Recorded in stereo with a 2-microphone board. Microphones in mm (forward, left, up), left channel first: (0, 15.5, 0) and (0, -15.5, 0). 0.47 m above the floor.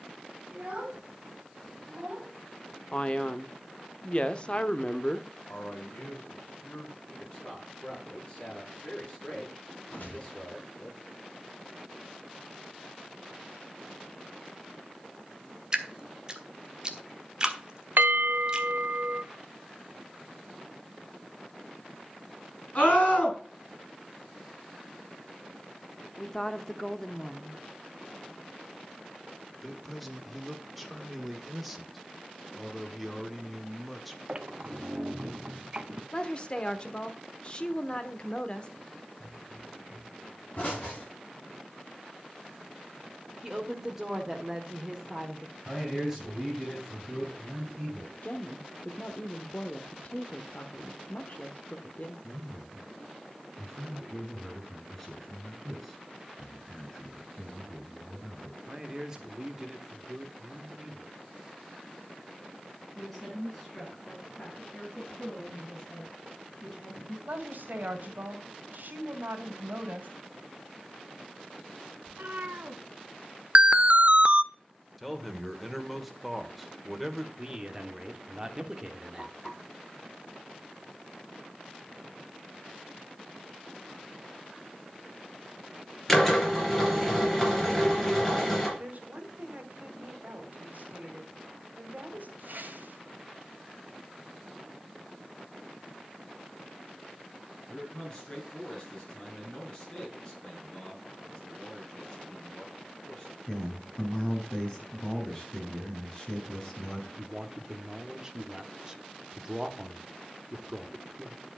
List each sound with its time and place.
0.5 s a child speaking: 40° right (ahead or behind), 2.5 m; by 2.3 s 30° right (ahead or behind), 1.8 m
2.9 s a man speaking: 35° left (ahead or behind), 0.8 m
5.5 s a man speaking: 60° left (ahead or behind), 1.8 m
7.1 s a man speaking: 30° left (ahead or behind), 8.5 m
9.9 s a whoosh: 55° left (ahead or behind), 3.5 m
15.7 s dripping: 25° right (ahead or behind), 1.4 m
18.0 s a bell: 75° right (ahead or behind), 1.0 m
22.8 s a scream: 45° left (ahead or behind), 6.5 m
26.2 s a woman speaking: 15° left (ahead or behind), 0.7 m
29.6 s a man speaking: centre (ahead or behind), 1.4 m
34.3 s a squeak: 30° right (ahead or behind), 0.6 m
36.1 s a woman speaking: 30° left (ahead or behind), 1.2 m
39.2 s a pop: 45° left (ahead or behind), 7 m
43.4 s a woman speaking: 15° right (ahead or behind), 1.6 m
45.6 s a man speaking: 10° right (ahead or behind), 4 m
48.2 s a woman speaking: 45° left (ahead or behind), 0.9 m
52.2 s a man speaking: 5° left (ahead or behind), 6.5 m
58.7 s a man speaking: 20° right (ahead or behind), 1.2 m
63.0 s a woman speaking: 5° left (ahead or behind), 7 m
67.3 s a woman speaking: 65° right (ahead or behind), 2.5 m
72.1 s a cat meowing: 65° right (ahead or behind), 1.8 m
73.5 s an alarm: 40° right (ahead or behind), 0.5 m
75.0 s a man speaking: centre (ahead or behind), 1.7 m
77.4 s a man speaking: 15° right (ahead or behind), 1.1 m
79.2 s frying: 40° left (ahead or behind), 8 m
86.1 s a drill: 10° left (ahead or behind), 3.5 m
88.8 s a woman speaking: 55° right (ahead or behind), 2.5 m
92.4 s a whoosh: 70° right (ahead or behind), 2 m
97.7 s a man speaking: 25° left (ahead or behind), 5 m
103.5 s a man speaking: 20° left (ahead or behind), 3.5 m
107.2 s a man speaking: 20° right (ahead or behind), 1.1 m